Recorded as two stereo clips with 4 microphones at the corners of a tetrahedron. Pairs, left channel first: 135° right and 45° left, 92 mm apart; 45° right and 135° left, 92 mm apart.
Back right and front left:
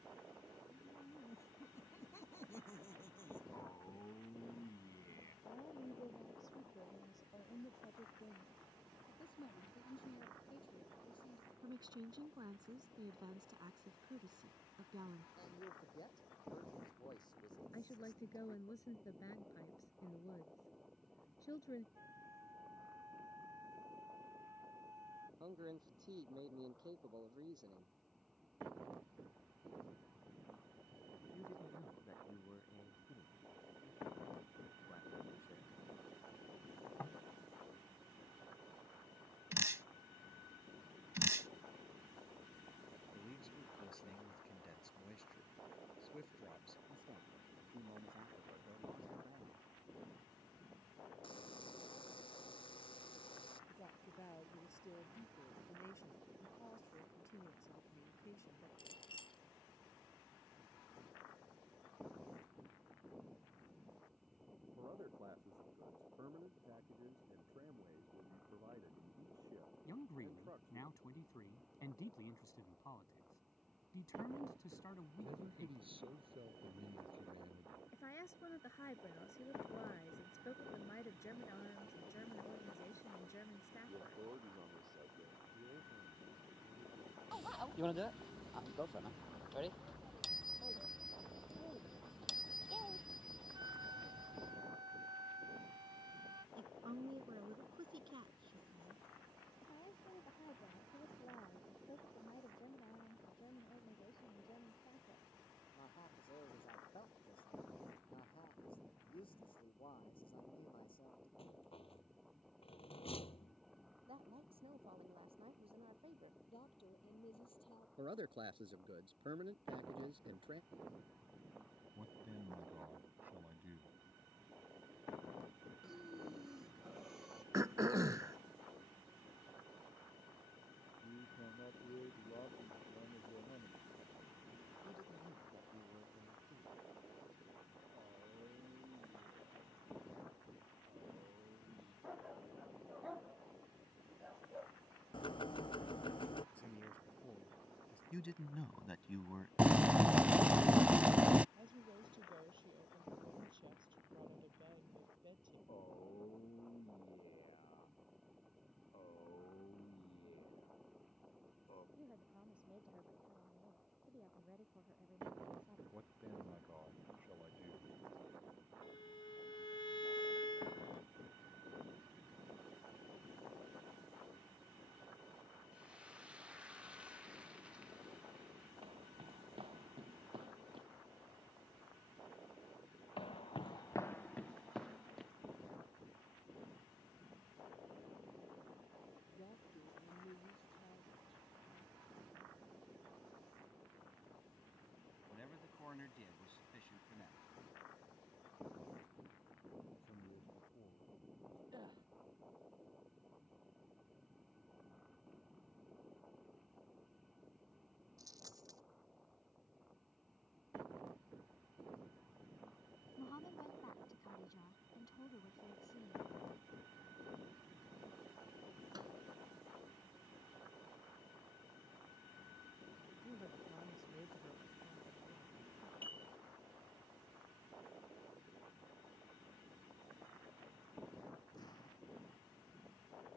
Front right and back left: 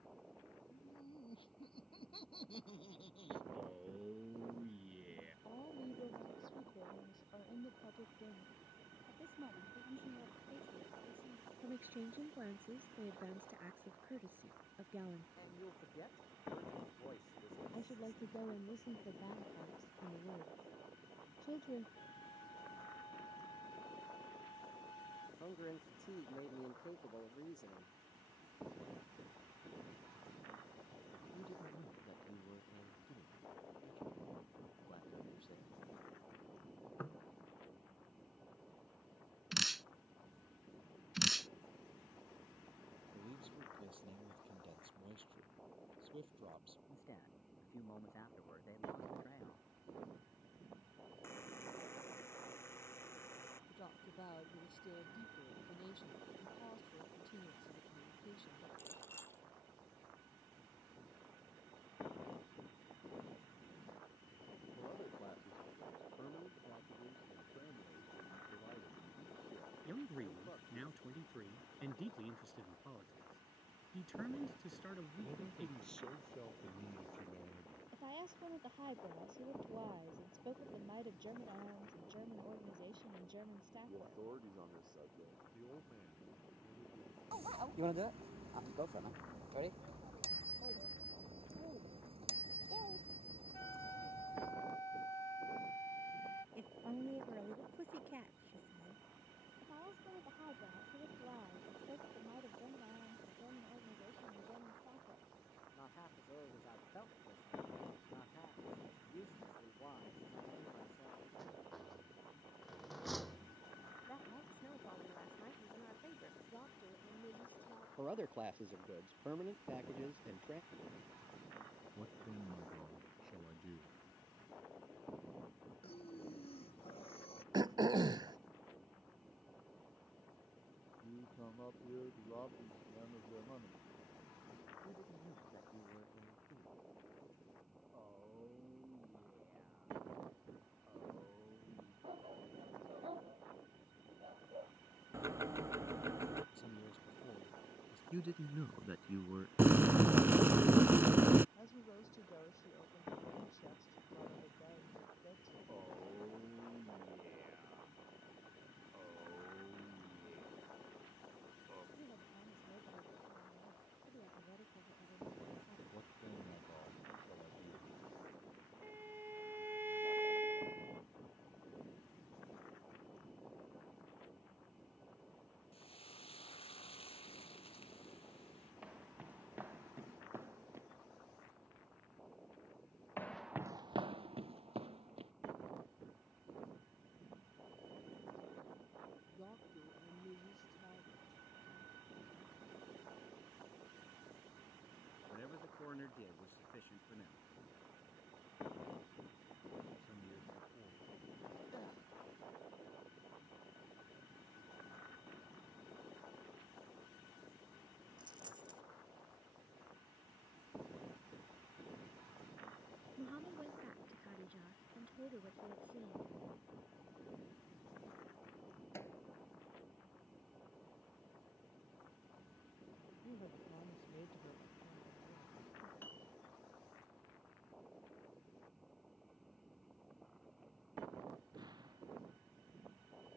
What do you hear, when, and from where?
0.7 s laughter: 75° right; by 3.4 s 65° right
3.5 s a man speaking: 150° right
5.5 s a woman speaking: 85° right
9.1 s a woman speaking: 155° right
11.6 s a woman speaking: 70° left
15.4 s a man speaking: 90° right
17.7 s a woman speaking: 85° right
21.9 s a flute: 15° right
25.4 s a man speaking: straight ahead
31.3 s a man speaking: 70° right
37.0 s knocking: 90° right
39.5 s dripping: 50° left
43.1 s a man speaking: 140° left
46.9 s a man speaking: 15° left
51.2 s a buzzer: 110° right
53.7 s a woman speaking: 75° right
58.8 s a clink: 110° right
64.8 s a man speaking: 5° right
69.8 s a man speaking: 135° right
75.2 s a man speaking: 40° left
77.9 s a woman speaking: 170° left
83.9 s a man speaking: 95° left
85.5 s a man speaking: 35° left
87.3 s a bicycle bell: 130° left
93.5 s a flute: 10° left
96.5 s a woman speaking: 65° left
99.6 s a woman speaking: 170° right
105.8 s a man speaking: 110° right
111.4 s a rattle: 135° right
114.1 s a woman speaking: 30° left
116.5 s a woman speaking: 120° right
118.0 s a man speaking: 60° left
122.0 s a man speaking: 60° left
125.8 s breathing: 40° right
127.5 s throat clearing: 100° left
131.0 s a man speaking: 120° right
134.8 s a man speaking: 5° left
137.9 s a man speaking: 65° left
142.0 s a dog barking: 130° left
145.1 s ticking: 165° right
146.6 s a man speaking: 60° right
148.1 s a man speaking: 165° left
149.6 s boiling: 105° left
151.6 s a woman speaking: 10° left
155.7 s a man speaking: 150° right
162.0 s a woman speaking: 30° right
165.9 s a man speaking: 30° right
168.8 s a violin: 160° right
175.7 s frying: 35° right
178.8 s footsteps: 60° left; by 180.9 s 75° left
183.2 s footsteps: 110° right; by 185.3 s 135° left
189.3 s a woman speaking: 135° right
195.3 s a man speaking: 75° right
200.0 s a man speaking: 125° right
201.7 s a gasp: 5° left
208.2 s a dropped coin: 95° left
213.2 s a woman speaking: 155° right
218.9 s a microwave: 15° left
223.2 s a woman speaking: 40° right
226.0 s a piano: 25° left
231.5 s an explosion: straight behind